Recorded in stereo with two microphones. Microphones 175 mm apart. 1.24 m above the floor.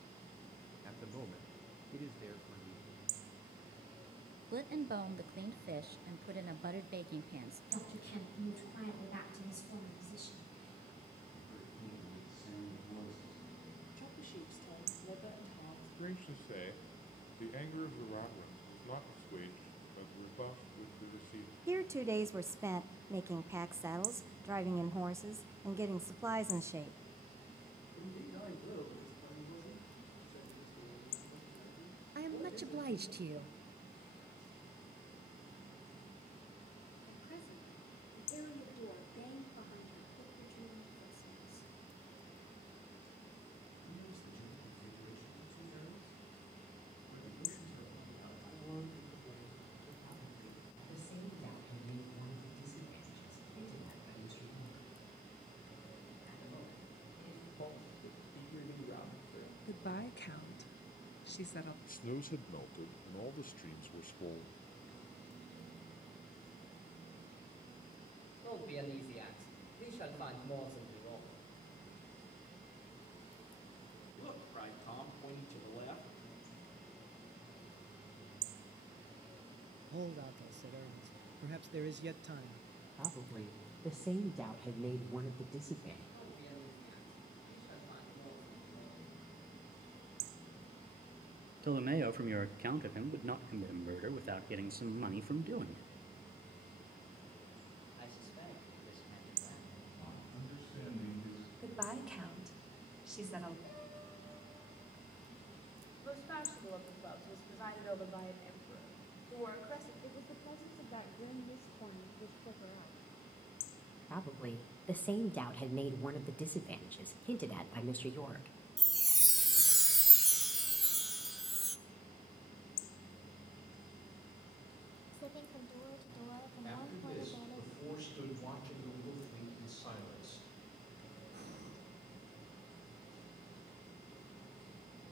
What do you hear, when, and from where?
0.8 s a man speaking: 15° right (ahead or behind), 0.8 m
4.5 s a woman speaking: 65° right (ahead or behind), 0.6 m
7.7 s a woman speaking: 65° left (ahead or behind), 7 m
11.3 s a man speaking: 50° left (ahead or behind), 9.5 m
14.0 s a woman speaking: 50° left (ahead or behind), 2.5 m
16.0 s a man speaking: 50° left (ahead or behind), 1.2 m
21.7 s a woman speaking: 15° right (ahead or behind), 0.9 m
28.0 s a man speaking: 85° left, 4 m
32.1 s a woman speaking: 65° right (ahead or behind), 0.7 m
37.1 s a woman speaking: 60° left (ahead or behind), 2.5 m
43.8 s a man speaking: 55° left (ahead or behind), 8 m
48.4 s a man speaking: 10° left (ahead or behind), 3.5 m
50.0 s a woman speaking: 70° left (ahead or behind), 9 m
56.2 s a man speaking: 50° left (ahead or behind), 6.5 m
57.6 s a man speaking: 65° left (ahead or behind), 1.5 m
59.6 s a woman speaking: 80° left, 0.7 m
61.9 s a man speaking: 55° left (ahead or behind), 0.6 m
68.4 s a man speaking: 45° left (ahead or behind), 4.5 m
74.2 s a man speaking: 40° left (ahead or behind), 3 m
79.9 s a man speaking: 80° right, 0.5 m
83.0 s a woman speaking: centre (ahead or behind), 1.2 m
86.1 s a man speaking: 65° left (ahead or behind), 6 m
91.6 s a man speaking: 60° right (ahead or behind), 1.0 m
98.0 s a man speaking: 30° left (ahead or behind), 5 m
100.0 s a man speaking: 25° left (ahead or behind), 6 m
101.6 s a woman speaking: 5° right (ahead or behind), 3 m
103.6 s a piano: 70° left (ahead or behind), 9 m
106.0 s a woman speaking: 15° left (ahead or behind), 3.5 m
110.0 s a woman speaking: 35° left (ahead or behind), 1.0 m
114.1 s a woman speaking: 10° left (ahead or behind), 1.3 m
118.8 s a chime: centre (ahead or behind), 0.7 m
125.1 s a woman speaking: 25° left (ahead or behind), 1.4 m
126.6 s a man speaking: 20° left (ahead or behind), 6.5 m
131.3 s breathing: 75° right (ahead or behind), 1.9 m